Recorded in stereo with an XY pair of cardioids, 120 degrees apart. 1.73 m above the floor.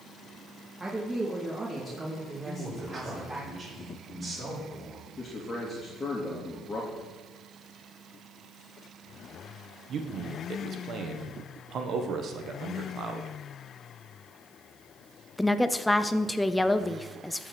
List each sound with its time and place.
0.8 s a man speaking: 15° right, 2.5 m
2.4 s a man speaking: 30° right, 6.5 m
5.2 s a man speaking: 30° left, 2.5 m
9.9 s a man speaking: 50° right, 1.8 m
15.4 s a woman speaking: 10° left, 0.6 m